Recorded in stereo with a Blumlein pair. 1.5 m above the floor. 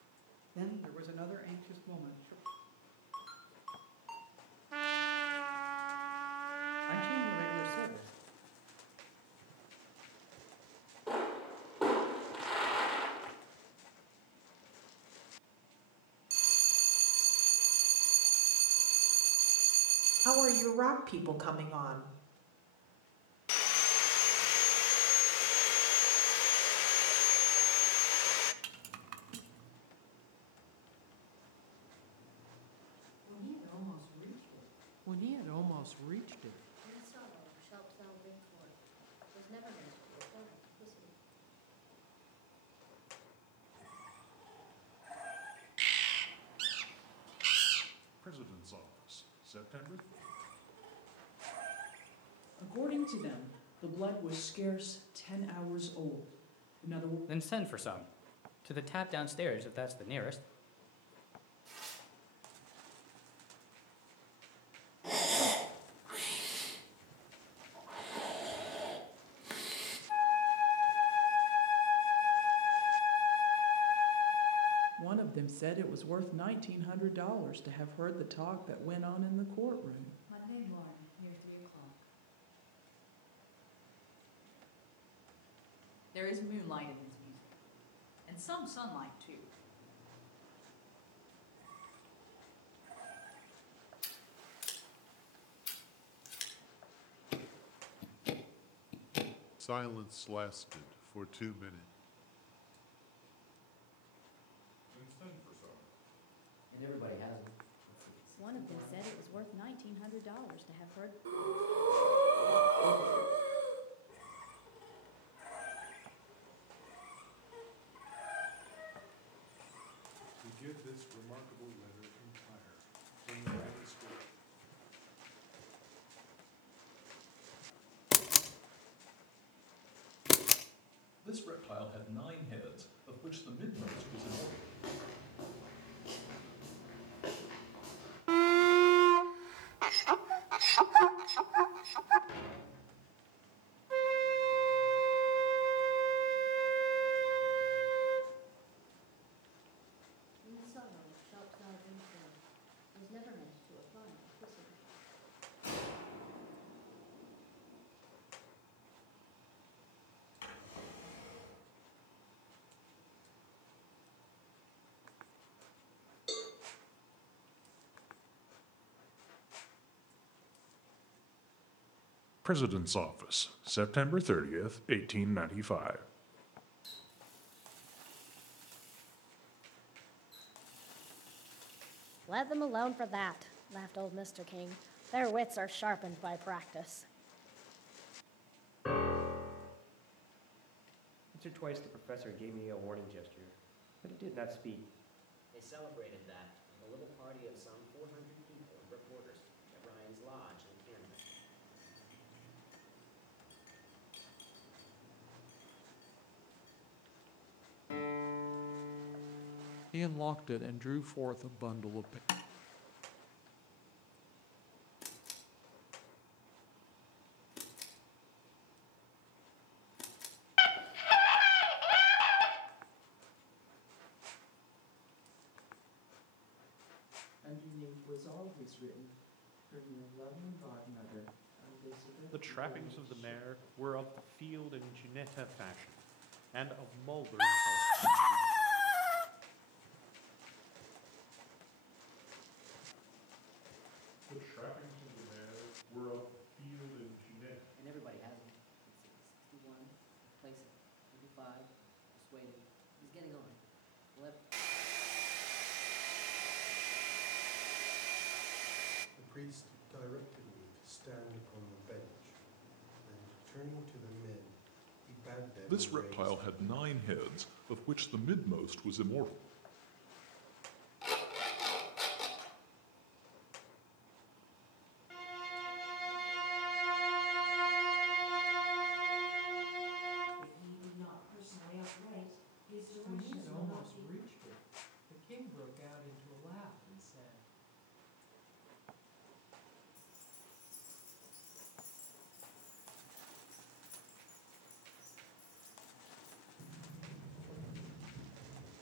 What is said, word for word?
Then there was another anxious moment. Aren't you in the regular service? How are your rock people coming on? When he had almost reached it. When he had almost reached it. And so, shalt thou bring forth. Was never meant to be a photo, was he? President's office, September. According to them, the blood was scarce ten hours old. In other words, then send for some. To the tap downstairs, if that's the nearest. One of them said it was worth nineteen hundred dollars to have heard the talk that went on in the courtroom. Monday morning, near three o'clock. There is moonlight in his music, and some sunlight too. Silence lasted for two minutes. And everybody has them. One of them said it was worth nineteen hundred dollars to have heard. To give this remarkable letter entire from the manuscript. This reptile had nine heads, of which the midmost was an organ. President's office, September thirtieth, eighteen ninety-five. Let them alone for that, laughed old Mister King. Their wits are sharpened by practice. Once or twice the professor gave me a warning gesture, but he did not speak. They celebrated that with a little party of some four hundred people and reporters at Ryan's Lodge in Canada. He unlocked it and drew forth a bundle of papers. Underneath was always written, from your loving godmother, Elizabeth. The trappings of the mare were of the field and Ginetta fashion, and of mulberry color. The trappings of the mare were of the field and Ginetta. And everybody has them. It's sixty-one, place it, thirty-five, persuaded. He's getting on. Left. The priest directed me to stand upon the bench, and turning to the men, he bade them. This reptile had nine heads, of which the midmost was immortal.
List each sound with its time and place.
0.6 s a man speaking: 50° right, 2 m; by 2.4 s 70° right, 1.5 m
2.5 s a ringtone: straight ahead, 8 m
4.7 s a trumpet: 30° right, 1.0 m
6.9 s a man speaking: 60° right, 1.9 m
11.1 s a pop: 5° left, 8.5 m
16.3 s a bell: 50° right, 0.6 m
20.2 s a woman speaking: 40° right, 3 m
23.5 s sawing: 45° left, 0.6 m
28.6 s a rattle: 40° right, 1.2 m
33.3 s a woman speaking: 65° left, 5 m
35.1 s a woman speaking: 60° right, 0.7 m
36.8 s a woman speaking: 45° right, 3.5 m
43.7 s a squeak: 10° left, 3.5 m
45.8 s a bird: 40° right, 1.1 m
48.2 s a man speaking: 10° right, 2 m
50.1 s a squeak: 55° right, 1.1 m
52.6 s a woman speaking: 35° left, 3 m
57.3 s a man speaking: 30° left, 1.1 m
61.6 s tearing paper: 15° right, 4 m
65.0 s breathing: straight ahead, 2.5 m
70.1 s a flute: 30° left, 3.5 m
75.0 s a woman speaking: 55° right, 1.3 m
80.3 s a woman speaking: 65° left, 1.4 m
86.1 s a woman speaking: 50° left, 2.5 m
91.5 s a squeak: 60° right, 1.7 m
94.0 s scissors: 30° left, 3 m
97.3 s ticking: 45° left, 0.9 m
99.6 s a man speaking: 20° left, 0.6 m
104.9 s a man speaking: 40° left, 7 m
106.7 s a man speaking: 65° left, 2.0 m
108.4 s a woman speaking: 55° left, 1.3 m
111.2 s breathing: 65° right, 2.5 m
114.1 s a squeak: 30° left, 2.5 m
120.4 s a man speaking: 10° right, 3.5 m
123.3 s a splash: 20° left, 6.5 m
128.1 s a camera shutter: 20° left, 0.6 m
131.2 s a man speaking: 5° left, 7.5 m
133.7 s footsteps: 45° left, 8 m
138.3 s a shout: 40° right, 0.6 m
142.3 s dishes clattering: 40° left, 4.5 m
143.9 s a flute: 30° right, 1.3 m
150.4 s a woman speaking: straight ahead, 3 m
155.6 s a gunshot: 65° left, 6 m
160.4 s a drawer: 60° left, 3.5 m
166.3 s a cowbell: straight ahead, 5 m
172.4 s a man speaking: 5° right, 0.7 m
176.8 s a running tap: 5° left, 6 m
182.3 s a woman speaking: 10° right, 0.6 m
188.8 s a piano: 20° left, 7 m
191.3 s a man speaking: 20° right, 1.8 m
195.5 s a man speaking: 10° right, 5 m
201.1 s a clink: 65° left, 3.5 m
207.9 s a guitar: 60° left, 2.5 m
209.9 s a woman speaking: 25° left, 0.5 m
212.3 s tapping: 55° left, 0.6 m
215.0 s a camera shutter: 25° left, 2.5 m
220.6 s a scream: 45° left, 1.8 m
227.4 s a woman speaking: 30° left, 8.5 m
232.3 s a man speaking: 35° right, 1.2 m
237.4 s laughter: 15° left, 0.7 m
244.3 s a man speaking: 10° left, 6.5 m
247.8 s a man speaking: 30° right, 3 m
254.5 s a hair dryer: 45° right, 0.6 m
259.2 s a man speaking: straight ahead, 5.5 m
265.7 s a man speaking: 55° right, 0.7 m
271.0 s an alarm clock: 20° left, 3 m
272.4 s a clap: 60° left, 8 m
275.1 s a violin: 10° left, 5 m
280.4 s a woman speaking: 40° left, 7 m
283.1 s a woman speaking: 15° left, 7.5 m
289.9 s keys jangling: 50° left, 5.5 m
296.6 s a sliding door: 20° right, 4.5 m